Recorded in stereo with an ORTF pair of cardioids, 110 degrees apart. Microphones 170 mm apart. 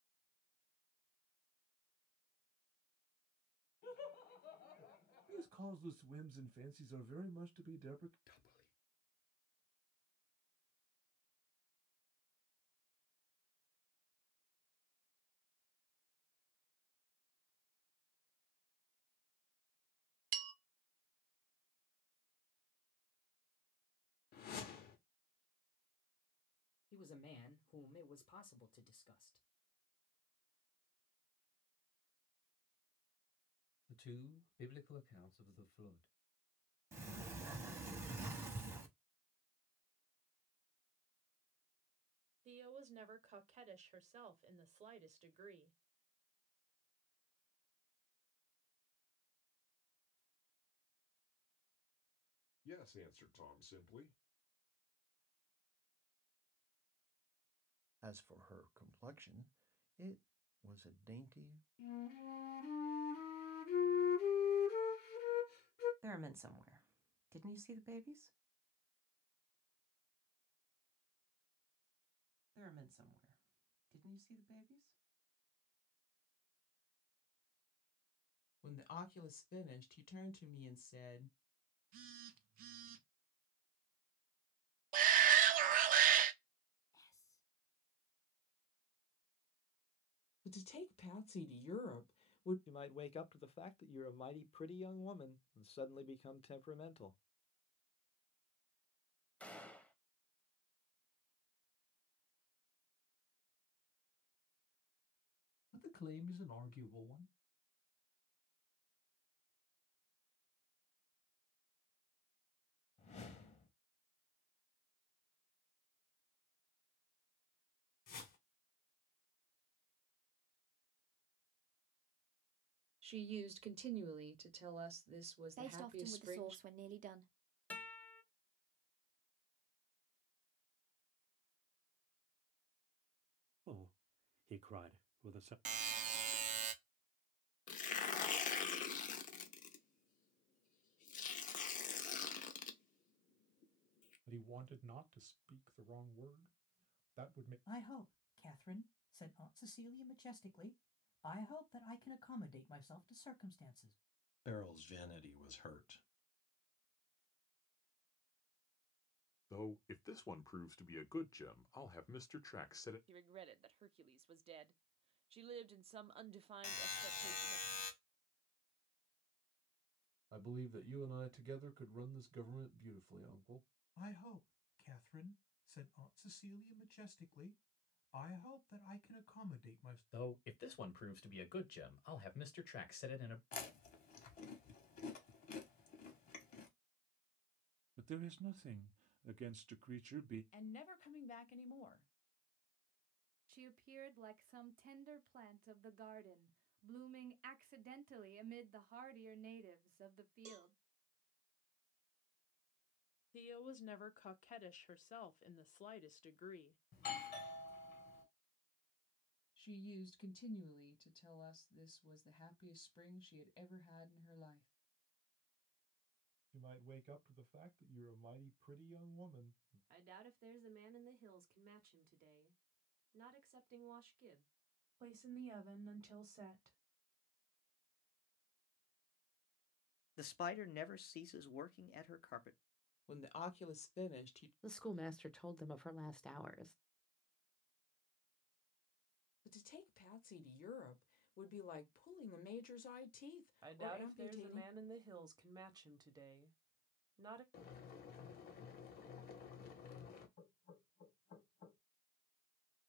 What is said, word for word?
These causeless whims and fancies are very much to be deprecated. Doubly. He was a man whom it was possible to disgust. The two biblical accounts of the flood. Thea was never coquettish herself in the slightest degree. Yes, answered Tom simply. As for her complexion, it was a dainty experiment somewhere. Didn't you see the babies? Experiment somewhere. Didn't you see the babies? When the oculist finished, he turned to me and said, yes. But to take Patsy to Europe would... You might wake up to the fact that you're a mighty pretty young woman and suddenly become temperamental. But the claim is an arguable one. She used continually to tell us this was the happiest spring. Based often with the sauce when nearly done. Oh, he cried with a... But he wanted not to speak the wrong word. That would make... I hope, Catherine, said Aunt Cecilia majestically, I hope that I can accommodate myself to circumstances. Beryl's vanity was hurt. Though, if this one proves to be a good gem, I'll have Mister Track set it... He regretted that Hercules was dead. She lived in some undefined expectation of... I believe that you and I together could run this government beautifully, Uncle. I hope, Catherine, said Aunt Cecilia majestically, I hope that I can accommodate myself. Though, if this one proves to be a good gem, I'll have Mister Track set it in a... But there is nothing against a creature be... And never coming back any more. She appeared like some tender plant of the garden, blooming accidentally amid the hardier natives of the field. Thea was never coquettish herself in the slightest degree. She used continually to tell us this was the happiest spring she had ever had in her life. You might wake up to the fact that you're a mighty pretty young woman. I doubt if there's a man in the hills can match him today, not excepting Wash Gibb. Place in the oven until set. The spider never ceases working at her carpet. When the oculist finished, he... The schoolmaster told them of her last hours. But to take Patsy to Europe would be like pulling a major's eye teeth. I doubt if there's a man in the hills can match him today. Not a...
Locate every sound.
3.8 s laughter: 70° left, 1.2 m
5.3 s a man speaking: 50° right, 1.0 m
8.3 s whispering: 60° left, 0.9 m
20.3 s a bell: 60° right, 0.8 m
24.3 s a whoosh: 65° left, 0.7 m
26.9 s a man speaking: 55° left, 0.7 m
33.9 s a man speaking: 70° left, 1.1 m
36.9 s a sliding door: 15° right, 0.8 m
42.5 s a woman speaking: 45° right, 0.9 m
52.6 s a man speaking: 65° left, 0.8 m
58.0 s a man speaking: 15° right, 0.6 m
61.8 s a flute: 65° left, 0.9 m
66.0 s a woman speaking: 15° right, 0.8 m
72.5 s a woman speaking: 65° right, 0.9 m
78.6 s a woman speaking: 60° left, 1.1 m
81.9 s a phone buzzing: 60° right, 0.6 m
84.9 s a shout: 55° right, 0.6 m
86.9 s whispering: 20° left, 0.5 m
90.5 s a woman speaking: 35° left, 0.6 m
92.7 s a man speaking: 35° left, 0.6 m
99.4 s a gunshot: 5° left, 0.7 m
105.7 s a man speaking: 65° left, 1.2 m
113.0 s a whoosh: 40° left, 0.8 m
118.1 s a whoosh: 60° left, 1.1 m
123.0 s a woman speaking: 40° right, 0.8 m
125.6 s a woman speaking: 50° right, 0.6 m
127.7 s a guitar: 10° left, 0.6 m
133.7 s a man speaking: 40° right, 0.6 m
135.7 s a buzzer: 50° right, 0.5 m
137.7 s tearing paper: 50° left, 0.6 m
144.3 s a man speaking: 50° right, 1.0 m
147.7 s a man speaking: 30° left, 0.8 m
154.4 s a man speaking: 50° left, 0.9 m
159.5 s a man speaking: 20° left, 0.5 m
163.1 s a woman speaking: 35° right, 0.5 m
166.6 s a buzzer: 50° left, 0.9 m
170.3 s a man speaking: 55° right, 1.0 m
174.0 s a man speaking: 70° left, 1.2 m
180.1 s a man speaking: 70° left, 1.0 m
183.5 s chewing: 55° left, 1.0 m
188.0 s a man speaking: 45° right, 0.5 m
190.5 s a woman speaking: 45° left, 0.8 m
193.5 s a woman speaking: 60° right, 0.7 m
200.4 s a cowbell: 45° right, 0.9 m
203.3 s a woman speaking: 50° left, 0.5 m
206.9 s a doorbell: 60° left, 1.1 m
209.6 s a woman speaking: 35° left, 0.8 m
216.5 s a man speaking: 50° right, 1.0 m
219.9 s a woman speaking: 65° right, 0.8 m
225.0 s a woman speaking: 40° right, 0.9 m
230.2 s a man speaking: 65° left, 0.6 m
233.1 s a woman speaking: 40° left, 0.6 m
234.6 s a woman speaking: 5° left, 0.5 m
239.4 s a woman speaking: 55° left, 0.8 m
243.6 s a woman speaking: 25° right, 0.8 m
247.5 s boiling: 60° left, 0.9 m
250.4 s knocking: 65° left, 1.2 m